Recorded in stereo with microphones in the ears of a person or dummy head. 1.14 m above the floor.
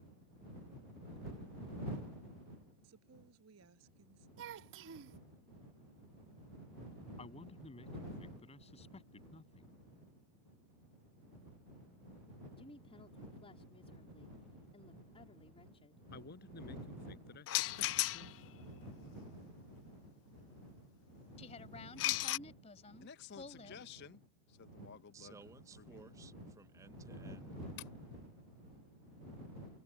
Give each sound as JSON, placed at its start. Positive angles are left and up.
{"t": 2.8, "sound": "a woman speaking", "side_deg": -90}
{"t": 4.4, "sound": "a child speaking", "side_deg": -70}
{"t": 7.2, "sound": "a man speaking", "side_deg": 25}
{"t": 12.6, "sound": "a woman speaking", "side_deg": 20}
{"t": 16.1, "sound": "a man speaking", "side_deg": 50}
{"t": 17.5, "sound": "a rattle", "side_deg": 70}
{"t": 21.4, "sound": "a woman speaking", "side_deg": 45}
{"t": 23.0, "sound": "a man speaking", "side_deg": 65}
{"t": 25.1, "sound": "a man speaking", "side_deg": -15}
{"t": 27.8, "sound": "tapping", "side_deg": 60}